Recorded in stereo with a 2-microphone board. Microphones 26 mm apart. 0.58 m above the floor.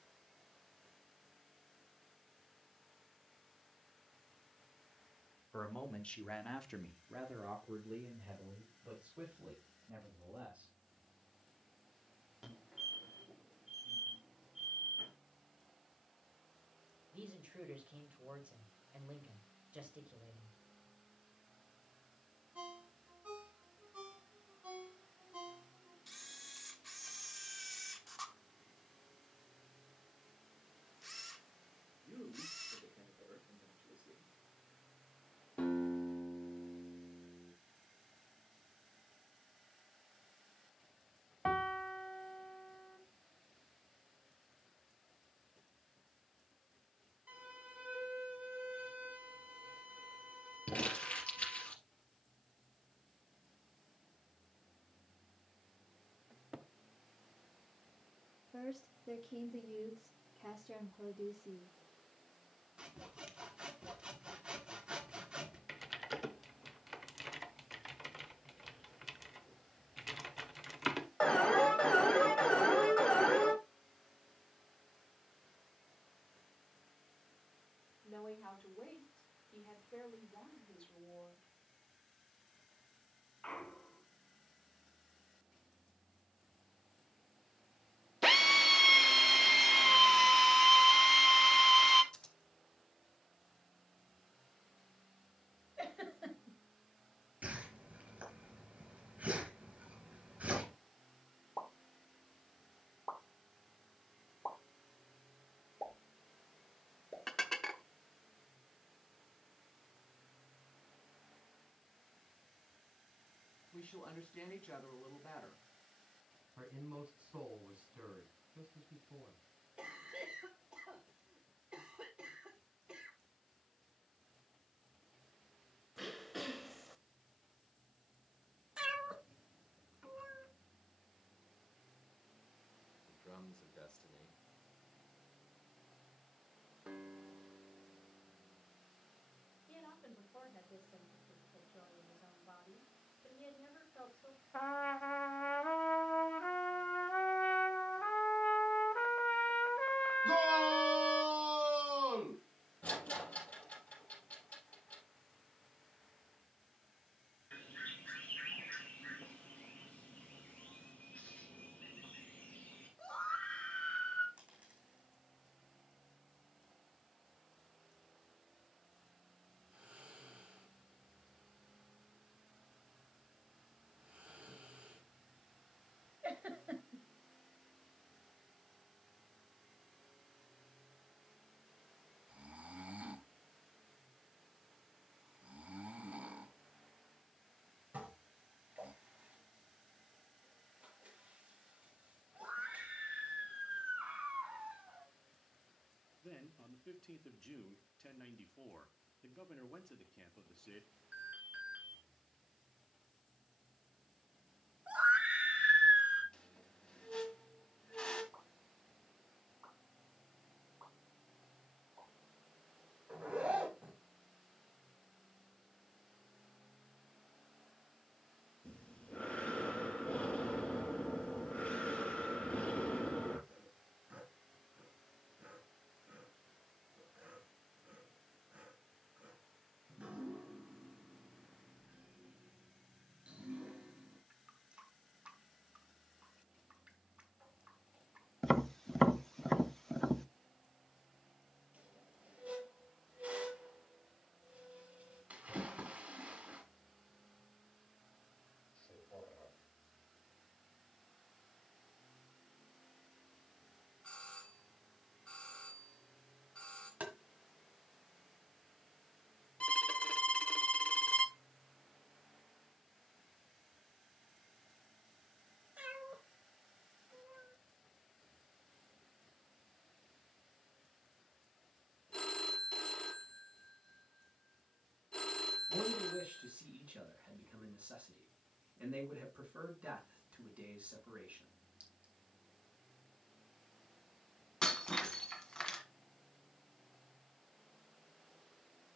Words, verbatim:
For a moment she ran after me, rather awkwardly and heavily, but swiftly, nevertheless. These intruders came towards him, and Lincoln, gesticulating. You, said the Canterbury contemptuously. First there came the youths, Castor and Polydeuces. Knowing how to wait, he had fairly won his reward. We shall understand each other a little better. Her inmost soul was stirred, just as before. The drums of destiny. He had often before had this sense of physical joy in his own body, but he had never felt so... Goal! Then, on the fifteenth of June, ten ninety-four, the governor went to the camp of the Cid. Only the wish to see each other had become a necessity, and they would have preferred death to a day's separation.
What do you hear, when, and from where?
5.5 s a man speaking: 65° left (ahead or behind), 2.5 m; by 10.7 s 65° right (ahead or behind), 6.5 m
12.4 s a fire alarm: 15° right (ahead or behind), 2 m
17.1 s a man speaking: 65° right (ahead or behind), 3 m
22.6 s a ringtone: 70° right (ahead or behind), 3 m
26.1 s a camera shutter: centre (ahead or behind), 1.2 m
32.0 s a man speaking: 65° right (ahead or behind), 6.5 m
35.6 s a guitar: 65° left (ahead or behind), 3.5 m
41.5 s a piano: 30° left (ahead or behind), 0.7 m
47.3 s a violin: 80° right, 7 m
50.7 s crumpling: 70° left (ahead or behind), 3.5 m
56.3 s a cupboard door: 25° right (ahead or behind), 0.6 m
58.5 s a woman speaking: centre (ahead or behind), 1.2 m
62.8 s sawing: 40° right (ahead or behind), 1.6 m
65.7 s typing on a keyboard: 5° right (ahead or behind), 0.8 m
71.2 s an alarm: 40° left (ahead or behind), 3.5 m
78.0 s a woman speaking: 45° left (ahead or behind), 3 m
83.4 s a clunk: 45° left (ahead or behind), 1.1 m
88.2 s a drill: centre (ahead or behind), 1.4 m
92.1 s scissors: 30° left (ahead or behind), 1.4 m
95.8 s a giggle: 20° right (ahead or behind), 2 m
97.4 s a whoosh: 80° right, 4 m
101.6 s a pop: 50° left (ahead or behind), 2.5 m
107.3 s dishes clattering: 20° left (ahead or behind), 0.9 m
113.7 s a woman speaking: 75° left (ahead or behind), 3.5 m
116.6 s a man speaking: 55° right (ahead or behind), 6.5 m
119.8 s a cough: 50° right (ahead or behind), 2.0 m
126.0 s throat clearing: centre (ahead or behind), 0.5 m
128.8 s a cat meowing: 35° right (ahead or behind), 0.9 m
133.1 s a man speaking: 35° left (ahead or behind), 1.9 m
136.9 s a guitar: 55° right (ahead or behind), 1.9 m
139.7 s a woman speaking: 65° left (ahead or behind), 3 m
144.5 s a trumpet: 65° left (ahead or behind), 0.6 m
150.2 s a shout: 75° right (ahead or behind), 5 m
152.8 s a rattle: 80° left, 5 m
157.5 s a bird: 85° left, 3 m
163.0 s a scream: 50° left (ahead or behind), 2.5 m
164.4 s a dropped coin: 60° right (ahead or behind), 2.5 m
169.7 s snoring: 75° right (ahead or behind), 4.5 m
176.2 s a giggle: 80° right, 1.4 m
182.3 s snoring: 70° right (ahead or behind), 0.6 m
187.9 s dishes clattering: 90° right, 6 m
192.3 s a scream: 75° right (ahead or behind), 5.5 m
196.2 s a man speaking: 25° left (ahead or behind), 1.2 m
201.1 s an alarm: 70° right (ahead or behind), 4.5 m
204.9 s a scream: 70° right (ahead or behind), 6 m
206.3 s a squeak: 40° left (ahead or behind), 2 m
208.3 s a pop: 75° right (ahead or behind), 4.5 m
213.1 s a zipper: 70° right (ahead or behind), 3.5 m
218.6 s breathing: 75° left (ahead or behind), 4 m
223.5 s sawing: 80° right, 3 m
229.9 s dripping: 55° right (ahead or behind), 5 m
234.3 s a running tap: 45° right (ahead or behind), 1.9 m
238.4 s tapping: 15° left (ahead or behind), 0.5 m
241.7 s a squeak: 75° right (ahead or behind), 5.5 m
245.3 s a splash: 75° right (ahead or behind), 3 m
248.8 s a man speaking: 60° left (ahead or behind), 3.5 m
254.0 s a doorbell: 50° left (ahead or behind), 4 m
257.0 s tapping: 85° right, 1.5 m
259.6 s a violin: 60° left (ahead or behind), 0.7 m
265.8 s a cat meowing: 75° right (ahead or behind), 1.6 m
272.1 s a phone ringing: 30° left (ahead or behind), 0.6 m
275.7 s a man speaking: 70° right (ahead or behind), 6.5 m
281.8 s a clink: 70° right (ahead or behind), 2.0 m
284.6 s breaking glass: 35° left (ahead or behind), 1.9 m